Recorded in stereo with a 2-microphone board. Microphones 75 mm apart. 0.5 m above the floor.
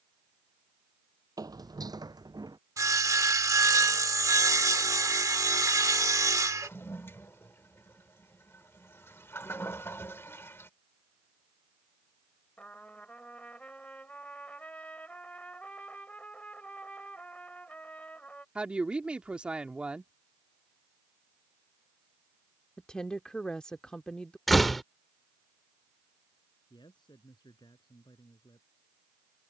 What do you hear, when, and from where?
1.4 s footsteps: 55° right (ahead or behind); by 2.6 s 60° right (ahead or behind)
2.8 s sawing: 50° right (ahead or behind)
6.6 s a toilet flushing: 35° left (ahead or behind)
12.6 s a trumpet: 15° left (ahead or behind)
18.6 s a woman speaking: 15° right (ahead or behind)
22.8 s a woman speaking: 10° left (ahead or behind)
24.5 s a door slam: centre (ahead or behind)
26.7 s a man speaking: 80° left